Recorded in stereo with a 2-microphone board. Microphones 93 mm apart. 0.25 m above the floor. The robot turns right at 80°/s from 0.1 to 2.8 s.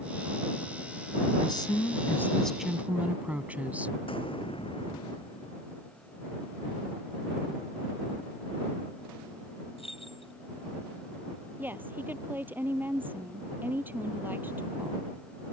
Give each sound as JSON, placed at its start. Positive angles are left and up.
{"t": 1.4, "sound": "a woman speaking", "azimuth_deg": 90}
{"t": 4.1, "sound": "an explosion", "side_deg": 75}
{"t": 9.8, "sound": "keys jangling", "side_deg": 85}
{"t": 11.6, "sound": "a woman speaking", "side_deg": -20}